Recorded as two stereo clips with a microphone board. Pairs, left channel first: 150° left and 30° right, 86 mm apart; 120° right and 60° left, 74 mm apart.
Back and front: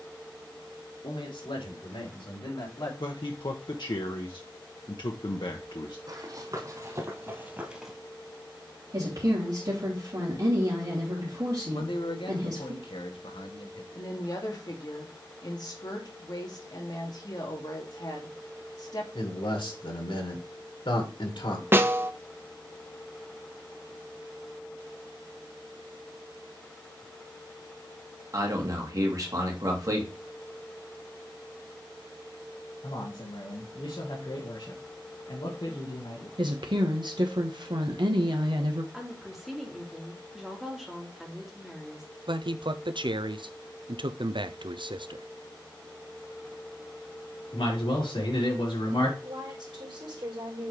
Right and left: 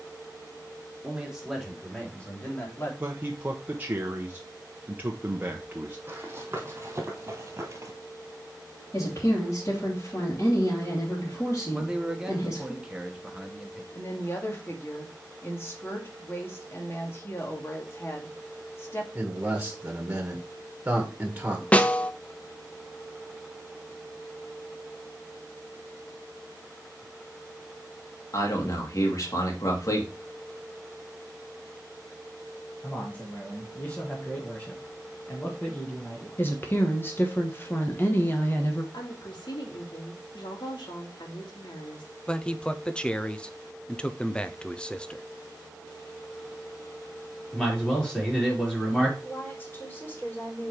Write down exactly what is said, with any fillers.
Only its legend remains, and in that legend... But he plucked the cherries and took them back to his house. His appearance differed from any I had ever before seen. When they were again before the carriage behind the pit. And then the other figure, in skirt, waist, and mantilla over its head, stepped in less than a minute, thought and talked. I don't know, he responded gruffly. Come on, said Merlin. We shall have great worship. And look that you be united. His appearance differed from any I had ever... On the preceding evening, Jean Valjean had his marriage. But he plucked the cherries and took them back to his sister. Might as well say that it was a remark. Why, it's two sisters I made.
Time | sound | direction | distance
1.0 | a man speaking | 140° left | 3 m
3.0 | a man speaking | 125° left | 0.8 m
6.1 | running footsteps | 5° left | 3.5 m
8.9 | a woman speaking | 70° right | 3 m
11.7 | a man speaking | 145° left | 1.5 m
13.9 | a woman speaking | 175° right | 2.5 m
19.1 | a man speaking | 135° left | 1.9 m
21.7 | a snare drum | 60° right | 0.7 m
28.3 | a man speaking | 75° right | 2.5 m
32.8 | a man speaking | 175° left | 1.8 m
36.4 | a woman speaking | 60° right | 1.3 m
38.9 | a woman speaking | 115° right | 2.5 m
42.3 | a man speaking | 45° right | 0.6 m
47.5 | a man speaking | 160° left | 4 m
49.2 | a woman speaking | 55° right | 4 m